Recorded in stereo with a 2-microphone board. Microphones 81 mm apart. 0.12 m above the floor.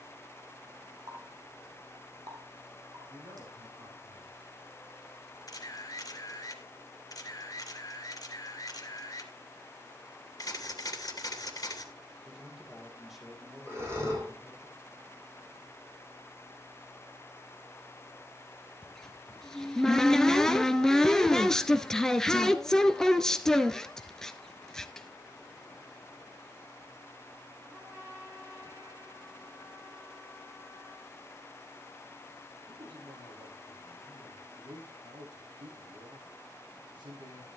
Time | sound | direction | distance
1.1 | a running tap | 55° right (ahead or behind) | 4 m
3.1 | a man speaking | 75° right (ahead or behind) | 9 m
5.5 | a camera shutter | 45° left (ahead or behind) | 2.5 m
12.2 | a man speaking | 5° right (ahead or behind) | 5.5 m
13.7 | breathing | 35° right (ahead or behind) | 7.5 m
18.8 | a cupboard door | 5° left (ahead or behind) | 0.9 m
25.0 | a snare drum | 5° left (ahead or behind) | 1.8 m
27.6 | a trumpet | 40° right (ahead or behind) | 6.5 m
32.7 | a man speaking | 70° right (ahead or behind) | 7 m